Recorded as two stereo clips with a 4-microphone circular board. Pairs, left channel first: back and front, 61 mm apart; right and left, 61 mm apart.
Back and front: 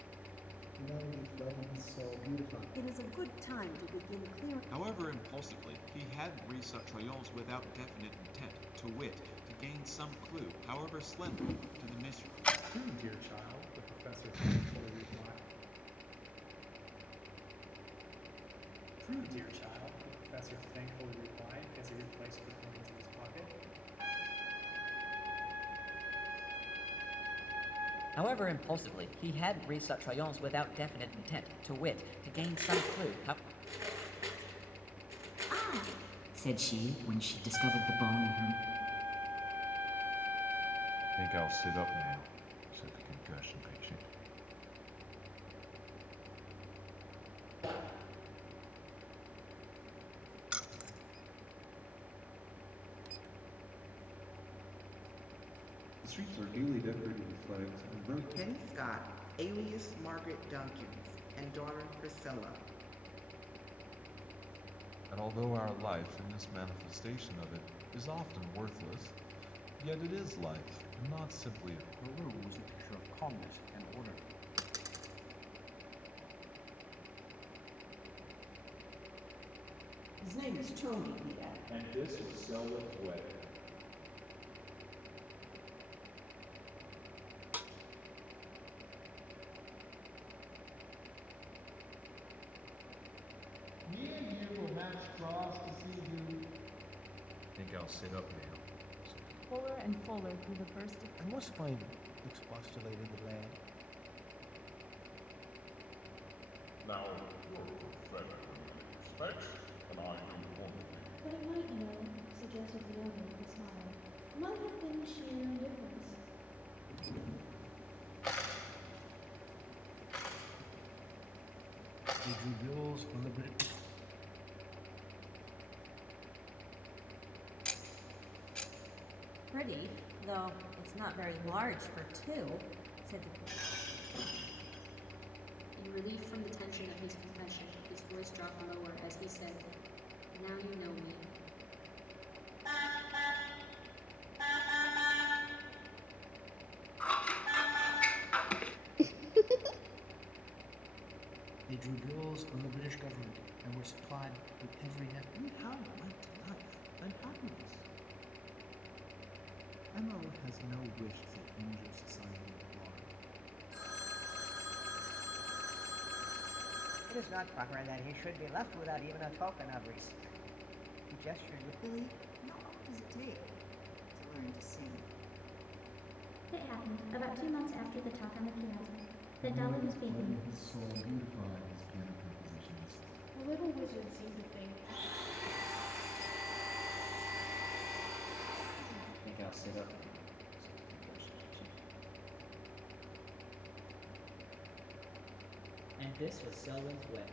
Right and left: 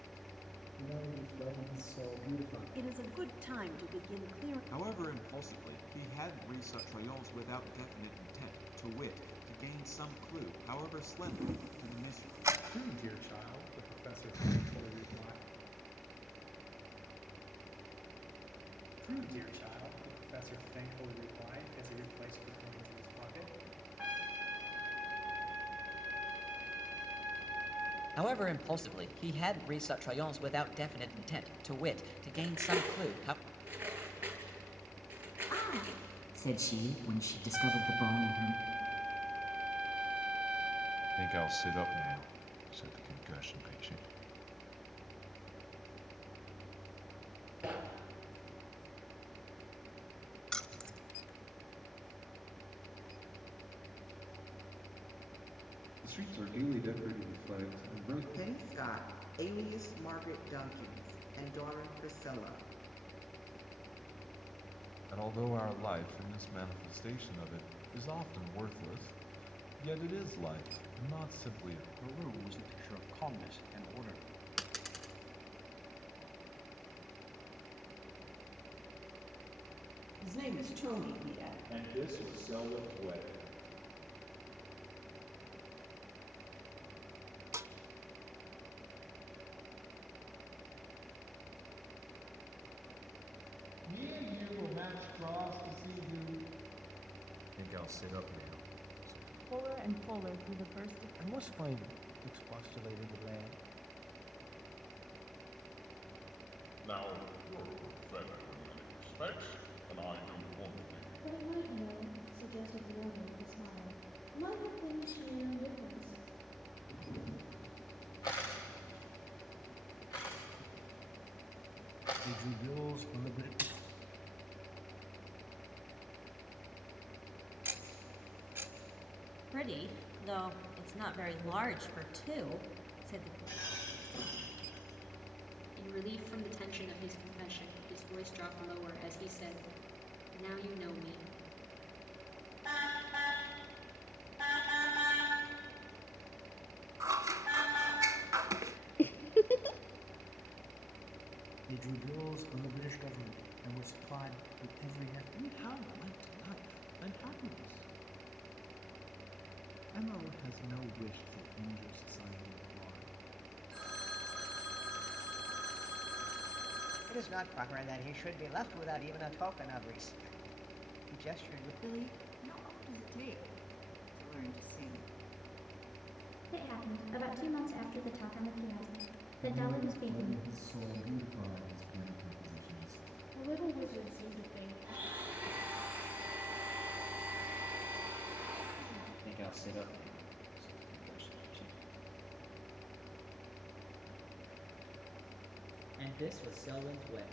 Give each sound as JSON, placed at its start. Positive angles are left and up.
{"t": 0.8, "sound": "a man speaking", "azimuth_deg": -135, "distance_m": 4.5}
{"t": 2.8, "sound": "a woman speaking", "azimuth_deg": 165, "distance_m": 1.6}
{"t": 4.7, "sound": "a man speaking", "azimuth_deg": -90, "distance_m": 1.8}
{"t": 11.2, "sound": "a camera shutter", "azimuth_deg": 110, "distance_m": 1.2}
{"t": 12.7, "sound": "a man speaking", "azimuth_deg": -45, "distance_m": 3.5}
{"t": 14.3, "sound": "a thud", "azimuth_deg": -80, "distance_m": 1.7}
{"t": 19.0, "sound": "a man speaking", "azimuth_deg": 30, "distance_m": 5.0}
{"t": 24.0, "sound": "a trumpet", "azimuth_deg": 15, "distance_m": 6.0}
{"t": 28.2, "sound": "a man speaking", "azimuth_deg": -165, "distance_m": 1.2}
{"t": 32.3, "sound": "cutlery clinking", "azimuth_deg": 30, "distance_m": 3.0}
{"t": 35.5, "sound": "a man speaking", "azimuth_deg": -95, "distance_m": 3.5}
{"t": 37.5, "sound": "a trumpet", "azimuth_deg": 25, "distance_m": 1.2}
{"t": 41.2, "sound": "a man speaking", "azimuth_deg": 5, "distance_m": 1.1}
{"t": 47.6, "sound": "knocking", "azimuth_deg": 15, "distance_m": 3.5}
{"t": 50.5, "sound": "keys jangling", "azimuth_deg": -35, "distance_m": 0.6}
{"t": 56.0, "sound": "a man speaking", "azimuth_deg": 30, "distance_m": 4.5}
{"t": 58.4, "sound": "a woman speaking", "azimuth_deg": -85, "distance_m": 3.5}
{"t": 65.1, "sound": "a man speaking", "azimuth_deg": -70, "distance_m": 1.2}
{"t": 72.0, "sound": "a man speaking", "azimuth_deg": -170, "distance_m": 1.6}
{"t": 74.6, "sound": "a dropped coin", "azimuth_deg": -5, "distance_m": 0.9}
{"t": 80.2, "sound": "a woman speaking", "azimuth_deg": 5, "distance_m": 6.0}
{"t": 81.7, "sound": "a man speaking", "azimuth_deg": 10, "distance_m": 9.0}
{"t": 87.5, "sound": "a snare drum", "azimuth_deg": 55, "distance_m": 0.7}
{"t": 93.9, "sound": "a woman speaking", "azimuth_deg": 40, "distance_m": 10.0}
{"t": 97.6, "sound": "a man speaking", "azimuth_deg": 65, "distance_m": 2.5}
{"t": 99.5, "sound": "a woman speaking", "azimuth_deg": 80, "distance_m": 1.4}
{"t": 101.2, "sound": "a man speaking", "azimuth_deg": 65, "distance_m": 0.9}
{"t": 106.8, "sound": "a man speaking", "azimuth_deg": -150, "distance_m": 6.5}
{"t": 111.2, "sound": "a woman speaking", "azimuth_deg": -75, "distance_m": 8.0}
{"t": 116.9, "sound": "a camera shutter", "azimuth_deg": -105, "distance_m": 8.5}
{"t": 122.2, "sound": "a man speaking", "azimuth_deg": -55, "distance_m": 1.4}
{"t": 123.6, "sound": "a splash", "azimuth_deg": 40, "distance_m": 1.0}
{"t": 127.7, "sound": "ticking", "azimuth_deg": 110, "distance_m": 1.7}
{"t": 129.5, "sound": "a woman speaking", "azimuth_deg": -5, "distance_m": 2.0}
{"t": 133.5, "sound": "a rattle", "azimuth_deg": -100, "distance_m": 6.0}
{"t": 135.8, "sound": "a woman speaking", "azimuth_deg": -150, "distance_m": 4.0}
{"t": 142.7, "sound": "a car horn", "azimuth_deg": 15, "distance_m": 8.0}
{"t": 147.0, "sound": "scissors", "azimuth_deg": 110, "distance_m": 0.7}
{"t": 149.0, "sound": "a giggle", "azimuth_deg": -35, "distance_m": 0.8}
{"t": 151.7, "sound": "a man speaking", "azimuth_deg": -85, "distance_m": 2.5}
{"t": 155.3, "sound": "a man speaking", "azimuth_deg": -145, "distance_m": 3.0}
{"t": 159.9, "sound": "a man speaking", "azimuth_deg": -30, "distance_m": 2.5}
{"t": 163.7, "sound": "a phone ringing", "azimuth_deg": -15, "distance_m": 6.0}
{"t": 167.1, "sound": "a man speaking", "azimuth_deg": -10, "distance_m": 1.4}
{"t": 171.8, "sound": "a woman speaking", "azimuth_deg": -155, "distance_m": 2.5}
{"t": 176.5, "sound": "a woman speaking", "azimuth_deg": -125, "distance_m": 4.5}
{"t": 179.4, "sound": "a man speaking", "azimuth_deg": 65, "distance_m": 3.0}
{"t": 183.3, "sound": "a woman speaking", "azimuth_deg": -130, "distance_m": 2.5}
{"t": 184.8, "sound": "a blender", "azimuth_deg": 25, "distance_m": 4.5}
{"t": 189.2, "sound": "a man speaking", "azimuth_deg": -140, "distance_m": 5.5}
{"t": 196.0, "sound": "a man speaking", "azimuth_deg": 10, "distance_m": 3.0}